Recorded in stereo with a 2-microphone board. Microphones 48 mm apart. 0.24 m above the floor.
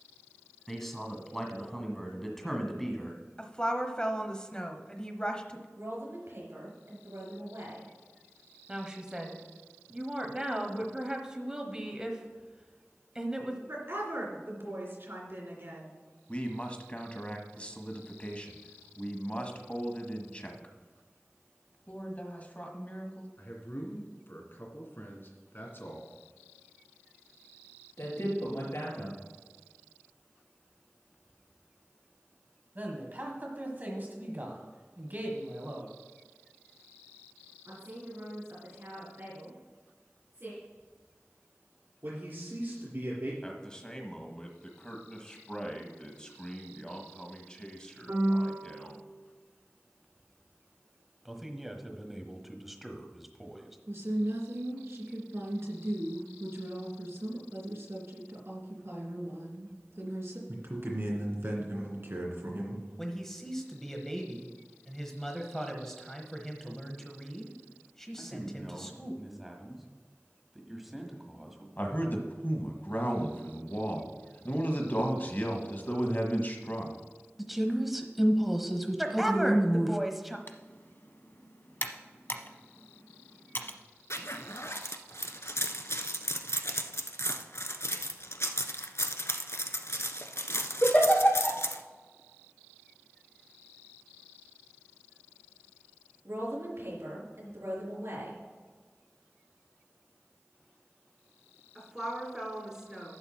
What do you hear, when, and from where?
0.7 s a man speaking: 5° left (ahead or behind), 1.7 m
3.4 s a woman speaking: 20° left (ahead or behind), 1.0 m
5.8 s a woman speaking: 65° right (ahead or behind), 5 m
8.7 s a woman speaking: 20° right (ahead or behind), 1.3 m
13.7 s a woman speaking: 60° right (ahead or behind), 3 m
16.3 s a man speaking: 25° left (ahead or behind), 1.3 m
21.9 s a woman speaking: 35° left (ahead or behind), 1.8 m
23.4 s a man speaking: 50° left (ahead or behind), 2 m
28.0 s a man speaking: 70° left (ahead or behind), 3.5 m
32.8 s a man speaking: 40° right (ahead or behind), 1.6 m
37.6 s a woman speaking: 60° right (ahead or behind), 3.5 m
42.0 s a man speaking: 55° right (ahead or behind), 3.5 m
43.4 s a man speaking: 15° left (ahead or behind), 1.3 m
48.1 s a piano: 55° right (ahead or behind), 2.5 m
51.2 s a man speaking: 5° right (ahead or behind), 1.2 m
53.9 s a woman speaking: 70° right (ahead or behind), 3 m
60.5 s a man speaking: 55° right (ahead or behind), 3 m
63.0 s a man speaking: 10° left (ahead or behind), 1.1 m
68.1 s a man speaking: 5° right (ahead or behind), 1.6 m
71.8 s a man speaking: 40° left (ahead or behind), 1.5 m
77.4 s a woman speaking: 5° right (ahead or behind), 1.0 m
79.0 s a woman speaking: 5° right (ahead or behind), 1.0 m
80.5 s typing on a keyboard: 50° left (ahead or behind), 0.9 m
84.1 s a zipper: 80° left, 0.8 m
90.8 s a giggle: 30° left (ahead or behind), 2.5 m
96.2 s a woman speaking: 70° right (ahead or behind), 4.5 m
101.8 s a woman speaking: 15° right (ahead or behind), 2.5 m